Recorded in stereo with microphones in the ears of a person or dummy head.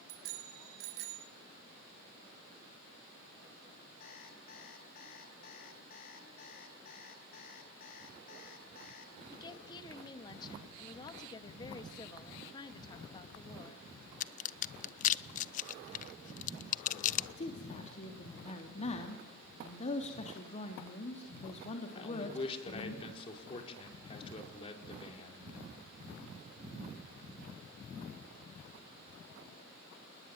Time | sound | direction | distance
0.1 | a bicycle bell | 70° right (ahead or behind) | 2.5 m
4.0 | an alarm clock | 50° left (ahead or behind) | 3 m
9.3 | a woman speaking | 20° left (ahead or behind) | 2.0 m
14.2 | a crack | 40° left (ahead or behind) | 0.8 m
17.4 | a woman speaking | 40° left (ahead or behind) | 2.5 m
21.9 | a man speaking | 25° left (ahead or behind) | 4.5 m